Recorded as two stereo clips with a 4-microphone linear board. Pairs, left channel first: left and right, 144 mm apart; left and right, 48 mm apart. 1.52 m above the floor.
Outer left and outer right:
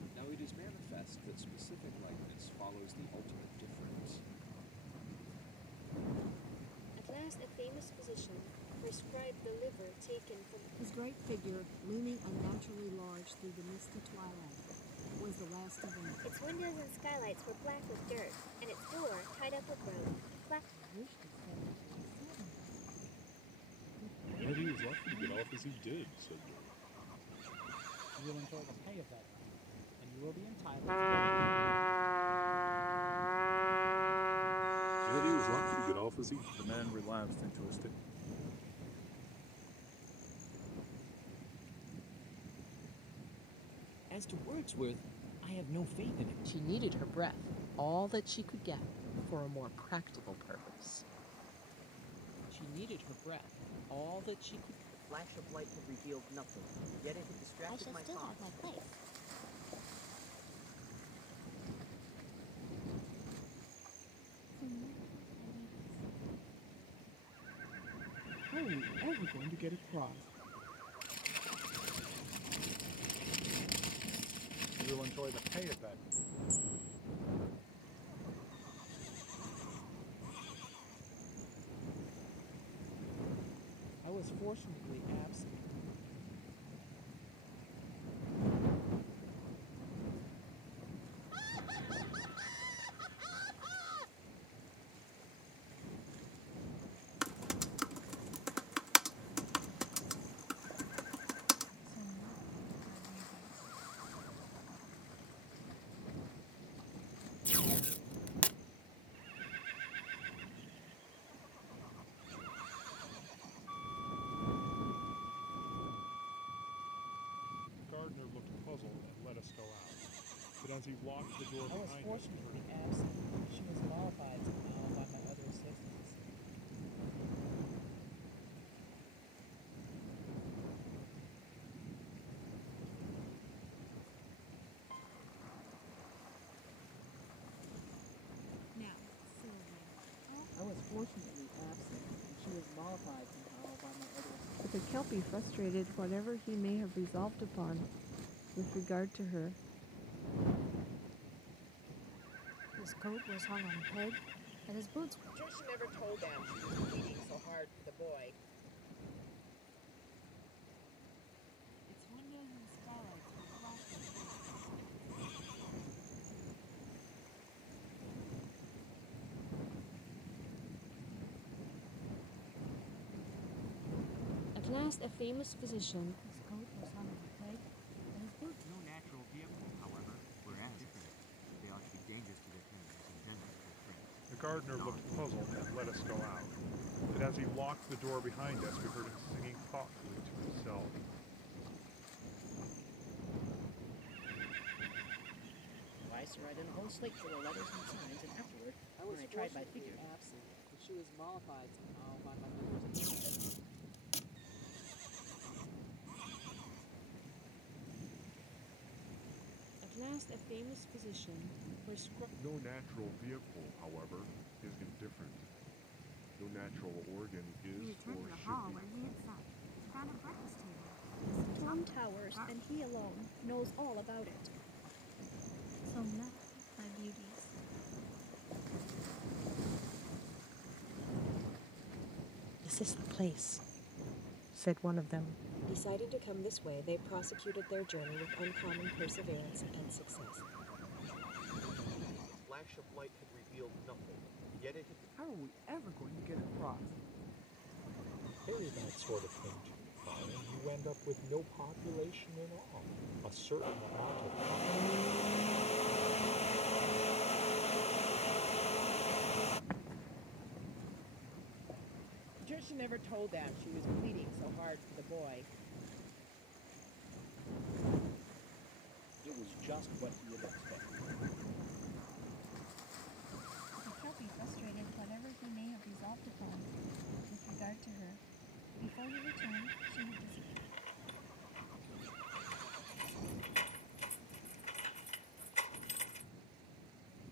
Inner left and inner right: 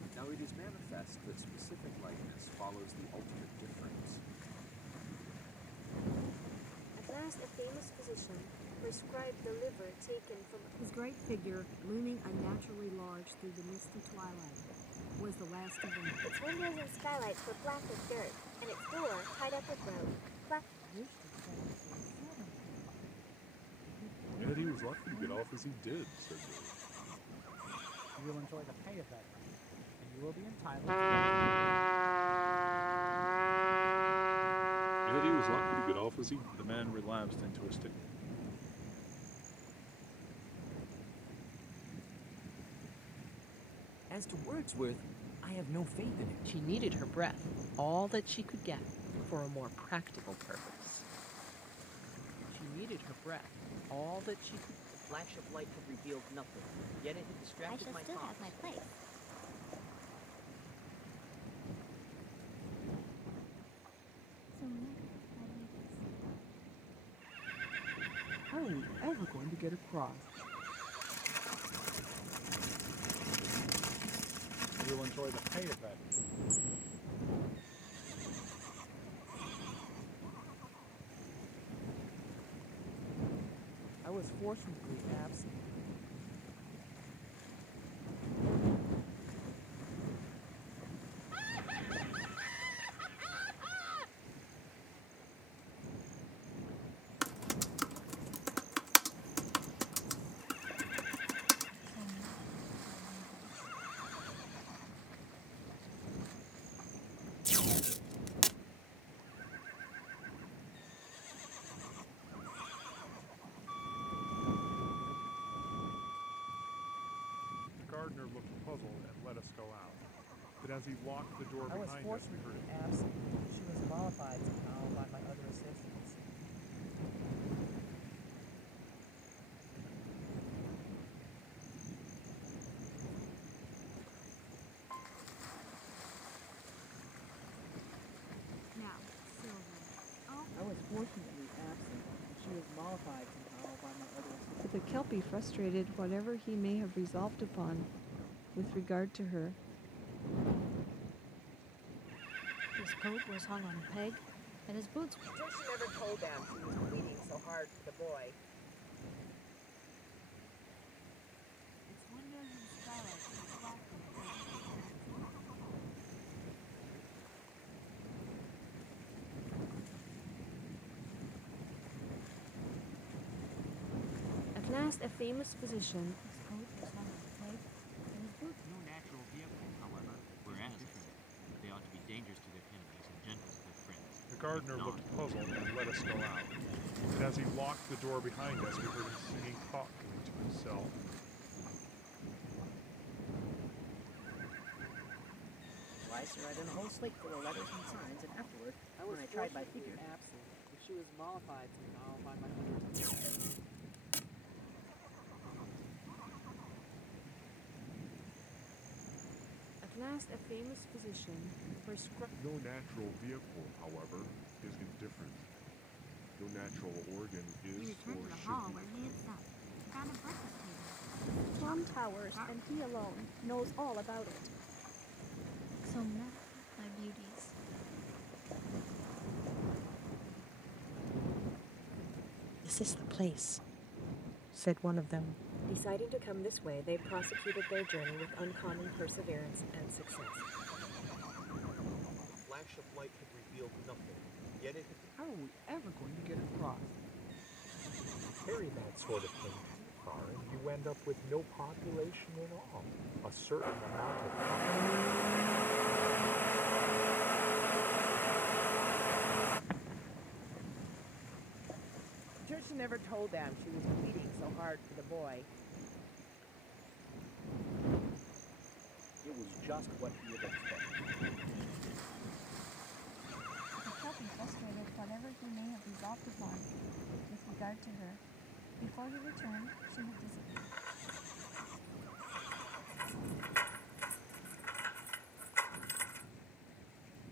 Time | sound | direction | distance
0.1 | a man speaking | 75° left (ahead or behind) | ?
7.0 | a woman speaking | 60° left (ahead or behind) | ?
10.8 | a woman speaking | 40° right (ahead or behind) | ?
16.2 | a woman speaking | 75° left (ahead or behind) | ?
20.7 | a woman speaking | 80° right | ?
24.4 | a man speaking | 65° left (ahead or behind) | ?
28.2 | a man speaking | 50° right (ahead or behind) | ?
30.9 | a trumpet | 15° left (ahead or behind) | ?
35.1 | a man speaking | 20° right (ahead or behind) | ?
36.6 | a man speaking | 20° left (ahead or behind) | ?
44.1 | a man speaking | 50° left (ahead or behind) | ?
46.5 | a woman speaking | 30° left (ahead or behind) | ?
52.5 | a woman speaking | 45° left (ahead or behind) | ?
54.9 | a man speaking | 20° right (ahead or behind) | ?
57.7 | a woman speaking | 30° left (ahead or behind) | ?
64.5 | a woman speaking | 65° left (ahead or behind) | ?
68.5 | a woman speaking | 75° right (ahead or behind) | ?
71.0 | crumpling | 75° left (ahead or behind) | ?
74.8 | a man speaking | 5° right (ahead or behind) | ?
76.1 | a bell | centre (ahead or behind) | ?
84.0 | a woman speaking | 55° left (ahead or behind) | ?
91.3 | laughter | 30° right (ahead or behind) | ?
97.2 | typing on a keyboard | 5° right (ahead or behind) | ?
101.8 | a woman speaking | 75° left (ahead or behind) | ?
107.5 | tape being pulled | 10° left (ahead or behind) | ?
113.7 | a flute | 10° right (ahead or behind) | ?
117.8 | a man speaking | 50° left (ahead or behind) | ?
121.7 | a woman speaking | 60° right (ahead or behind) | ?
134.9 | a piano | 65° left (ahead or behind) | ?
138.8 | a woman speaking | 70° left (ahead or behind) | ?
140.6 | a woman speaking | 35° left (ahead or behind) | ?
144.6 | a woman speaking | 10° left (ahead or behind) | ?
152.8 | a woman speaking | 25° right (ahead or behind) | ?
155.3 | a woman speaking | 70° left (ahead or behind) | ?
161.9 | a woman speaking | 45° left (ahead or behind) | ?
174.6 | a woman speaking | 40° left (ahead or behind) | ?
176.2 | a woman speaking | centre (ahead or behind) | ?
178.6 | a man speaking | 5° left (ahead or behind) | ?
180.4 | a man speaking | 20° left (ahead or behind) | ?
184.3 | a man speaking | 10° right (ahead or behind) | ?
196.0 | a man speaking | 70° left (ahead or behind) | ?
199.0 | a woman speaking | 40° left (ahead or behind) | ?
202.9 | tape being pulled | 45° left (ahead or behind) | ?
209.8 | a woman speaking | 50° right (ahead or behind) | ?
212.4 | a man speaking | 10° right (ahead or behind) | ?
217.8 | a woman speaking | 20° right (ahead or behind) | ?
221.6 | a woman speaking | 75° left (ahead or behind) | ?
225.8 | a woman speaking | 10° left (ahead or behind) | ?
232.7 | a woman speaking | 5° right (ahead or behind) | ?
235.7 | a woman speaking | 45° left (ahead or behind) | ?
242.3 | a man speaking | 5° left (ahead or behind) | ?
245.2 | a woman speaking | 15° right (ahead or behind) | ?
248.5 | a man speaking | 50° right (ahead or behind) | ?
253.6 | a blender | 45° left (ahead or behind) | ?
259.7 | an explosion | 15° left (ahead or behind) | ?
262.4 | a woman speaking | 60° right (ahead or behind) | ?
269.2 | a man speaking | 60° right (ahead or behind) | ?
273.8 | a woman speaking | 70° left (ahead or behind) | ?
280.6 | keys jangling | 55° left (ahead or behind) | ?